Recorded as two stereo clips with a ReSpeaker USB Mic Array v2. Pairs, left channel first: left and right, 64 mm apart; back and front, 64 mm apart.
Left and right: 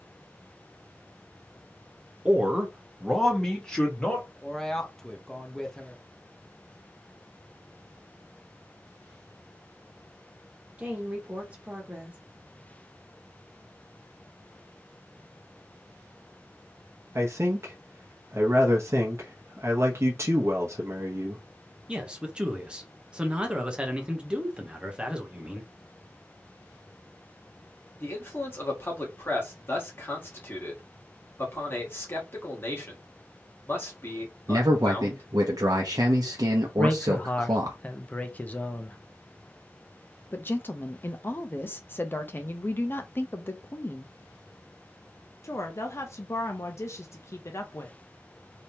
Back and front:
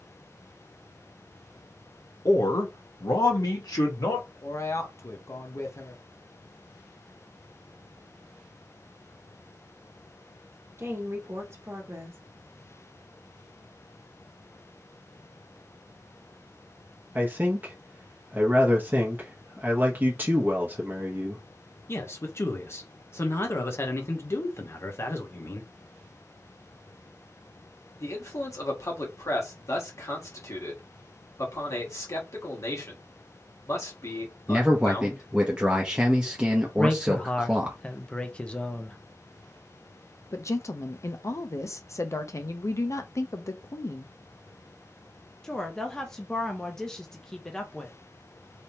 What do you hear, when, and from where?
2.2 s a man speaking: 155° right, 0.9 m; by 4.3 s 165° left, 1.9 m
4.4 s a woman speaking: 170° left, 0.8 m
10.8 s a woman speaking: 25° right, 1.2 m
17.1 s a man speaking: 55° right, 0.9 m
21.9 s a man speaking: 155° right, 0.9 m
28.0 s a man speaking: 145° left, 1.6 m
34.5 s a man speaking: 75° right, 0.7 m
36.8 s a man speaking: 125° left, 0.6 m
40.3 s a woman speaking: 145° left, 0.6 m
45.4 s a woman speaking: 100° left, 0.6 m